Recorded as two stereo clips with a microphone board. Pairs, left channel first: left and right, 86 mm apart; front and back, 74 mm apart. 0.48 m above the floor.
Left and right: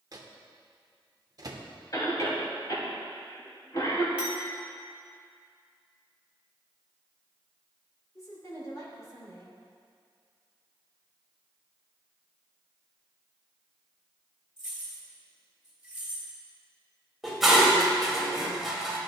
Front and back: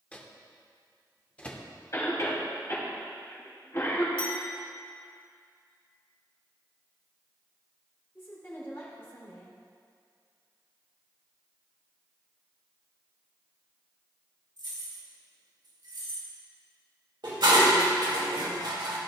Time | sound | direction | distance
0.1 | a microwave | 70° right | 0.7 m
1.9 | a cough | 45° left | 2 m
4.2 | a clink | 15° right | 2.5 m
8.2 | a woman speaking | 50° left | 2 m
14.6 | keys jangling | 170° right | 2.5 m
17.2 | dishes clattering | straight behind | 1.3 m